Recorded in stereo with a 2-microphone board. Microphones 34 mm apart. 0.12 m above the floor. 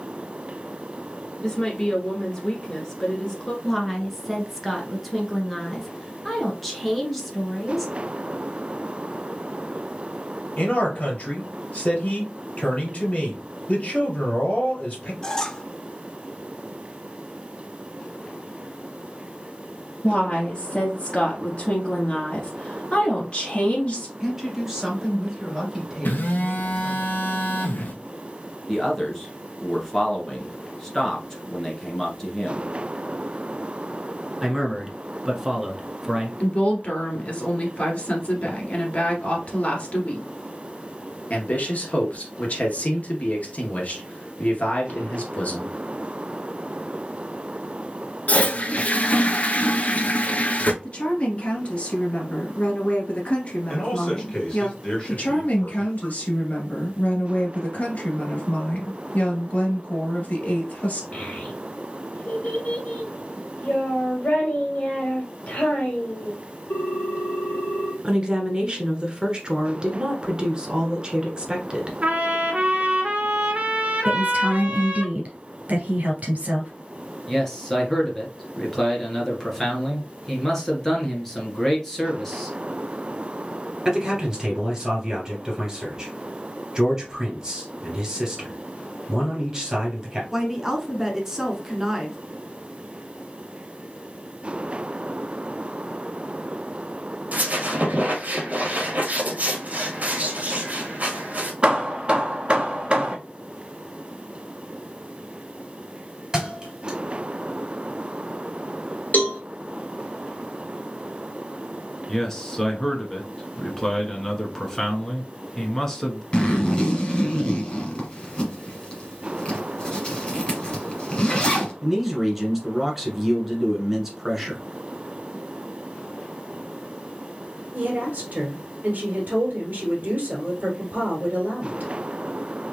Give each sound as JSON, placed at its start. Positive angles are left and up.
{"t": 1.4, "sound": "a woman speaking", "side_deg": 25, "distance_m": 1.3}
{"t": 3.6, "sound": "a woman speaking", "side_deg": 5, "distance_m": 1.3}
{"t": 10.6, "sound": "a man speaking", "side_deg": 45, "distance_m": 2.5}
{"t": 15.2, "sound": "a squeak", "side_deg": 20, "distance_m": 0.6}
{"t": 20.0, "sound": "a woman speaking", "side_deg": 35, "distance_m": 2.0}
{"t": 24.2, "sound": "a woman speaking", "side_deg": -10, "distance_m": 2.5}
{"t": 26.1, "sound": "a phone buzzing", "side_deg": 75, "distance_m": 1.0}
{"t": 28.7, "sound": "a man speaking", "side_deg": 15, "distance_m": 1.4}
{"t": 34.4, "sound": "a man speaking", "side_deg": -10, "distance_m": 1.1}
{"t": 36.4, "sound": "a woman speaking", "side_deg": 45, "distance_m": 1.6}
{"t": 41.3, "sound": "a man speaking", "side_deg": 50, "distance_m": 1.6}
{"t": 48.3, "sound": "a toilet flushing", "side_deg": 50, "distance_m": 0.6}
{"t": 50.8, "sound": "a woman speaking", "side_deg": 40, "distance_m": 1.6}
{"t": 53.7, "sound": "a man speaking", "side_deg": 25, "distance_m": 2.5}
{"t": 55.1, "sound": "a woman speaking", "side_deg": 55, "distance_m": 2.0}
{"t": 61.1, "sound": "a child speaking", "side_deg": 50, "distance_m": 2.5}
{"t": 66.7, "sound": "a ringtone", "side_deg": 65, "distance_m": 1.5}
{"t": 68.0, "sound": "a woman speaking", "side_deg": -25, "distance_m": 1.2}
{"t": 72.0, "sound": "a trumpet", "side_deg": -45, "distance_m": 1.1}
{"t": 74.0, "sound": "a woman speaking", "side_deg": -50, "distance_m": 2.0}
{"t": 77.3, "sound": "a man speaking", "side_deg": 15, "distance_m": 1.7}
{"t": 83.8, "sound": "a man speaking", "side_deg": -15, "distance_m": 2.5}
{"t": 90.3, "sound": "a woman speaking", "side_deg": -10, "distance_m": 1.1}
{"t": 97.3, "sound": "a squeak", "side_deg": -50, "distance_m": 1.5}
{"t": 101.6, "sound": "hammering", "side_deg": -30, "distance_m": 1.1}
{"t": 106.3, "sound": "a thud", "side_deg": -20, "distance_m": 2.0}
{"t": 109.1, "sound": "a cowbell", "side_deg": 60, "distance_m": 1.4}
{"t": 112.1, "sound": "a man speaking", "side_deg": 20, "distance_m": 1.0}
{"t": 116.3, "sound": "a zipper", "side_deg": 35, "distance_m": 2.5}
{"t": 121.8, "sound": "a man speaking", "side_deg": -5, "distance_m": 1.5}
{"t": 127.7, "sound": "a woman speaking", "side_deg": -50, "distance_m": 1.6}